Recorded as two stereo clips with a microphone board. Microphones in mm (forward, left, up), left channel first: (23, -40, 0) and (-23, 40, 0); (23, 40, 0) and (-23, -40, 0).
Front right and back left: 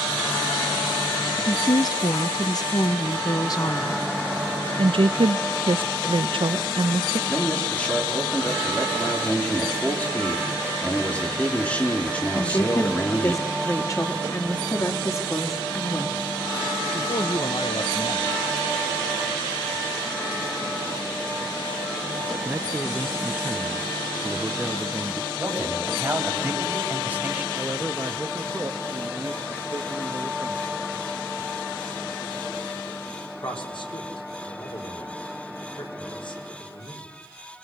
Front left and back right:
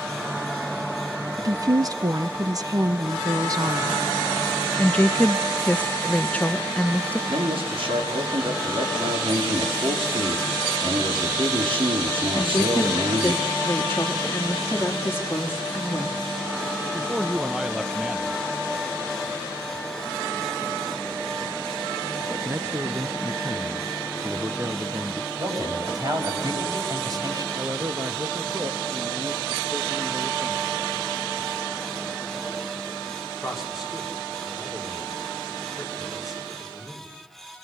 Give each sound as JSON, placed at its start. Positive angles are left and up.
{"t": 1.4, "sound": "a woman speaking", "azimuth_deg": -85, "distance_m": 0.9}
{"t": 4.8, "sound": "a woman speaking", "azimuth_deg": 135, "distance_m": 0.8}
{"t": 7.3, "sound": "a man speaking", "azimuth_deg": -135, "distance_m": 3.5}
{"t": 12.3, "sound": "a woman speaking", "azimuth_deg": -5, "distance_m": 3.0}
{"t": 16.9, "sound": "a man speaking", "azimuth_deg": -35, "distance_m": 0.8}
{"t": 22.4, "sound": "a man speaking", "azimuth_deg": -175, "distance_m": 0.9}
{"t": 25.4, "sound": "a man speaking", "azimuth_deg": -165, "distance_m": 6.5}
{"t": 27.6, "sound": "a man speaking", "azimuth_deg": -175, "distance_m": 1.2}
{"t": 33.4, "sound": "a man speaking", "azimuth_deg": -35, "distance_m": 5.0}